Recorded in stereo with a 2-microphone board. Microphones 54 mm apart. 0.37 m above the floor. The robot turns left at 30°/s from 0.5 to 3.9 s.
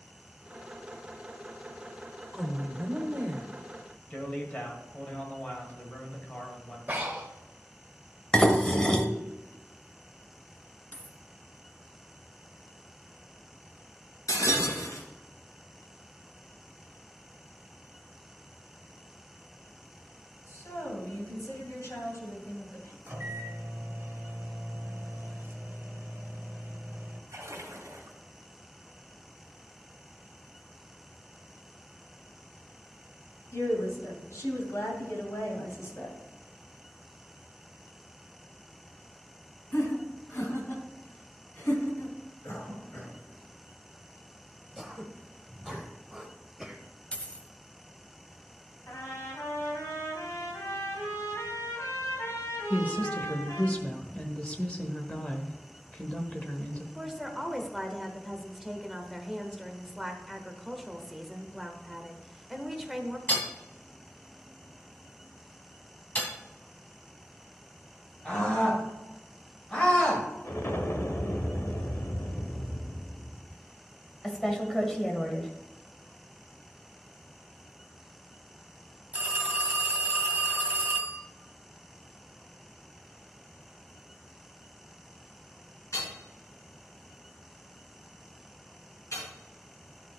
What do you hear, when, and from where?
2.3 s a woman speaking: 30° right, 1.1 m; by 3.5 s 65° right, 1.1 m
4.1 s a man speaking: 30° left (ahead or behind), 1.9 m
6.9 s breathing: 30° right (ahead or behind), 1.8 m
8.3 s dishes clattering: 15° left (ahead or behind), 0.8 m
10.9 s a dropped coin: 35° left (ahead or behind), 1.2 m
14.3 s breaking glass: 80° left, 2.5 m
20.5 s a woman speaking: 55° left (ahead or behind), 2.5 m
23.1 s a microwave: 45° right (ahead or behind), 1.3 m
27.3 s a splash: 60° right (ahead or behind), 1.9 m
33.5 s a woman speaking: 60° left (ahead or behind), 2.5 m
39.7 s laughter: 45° left (ahead or behind), 2.5 m
42.4 s a cough: 55° left (ahead or behind), 2.5 m
44.8 s throat clearing: 10° right (ahead or behind), 1.1 m
47.1 s a dropped coin: 20° left (ahead or behind), 1.0 m
48.9 s a trumpet: 65° left (ahead or behind), 2.5 m
52.7 s a woman speaking: 25° left (ahead or behind), 1.1 m
57.0 s a woman speaking: 5° right (ahead or behind), 1.0 m
63.3 s hammering: 35° left (ahead or behind), 2.5 m
68.2 s a scream: 25° left (ahead or behind), 3 m
70.5 s an explosion: 50° left (ahead or behind), 0.6 m
74.2 s a woman speaking: 10° left (ahead or behind), 1.6 m
79.1 s a phone ringing: 25° right (ahead or behind), 1.6 m
85.9 s hammering: 70° left (ahead or behind), 4.5 m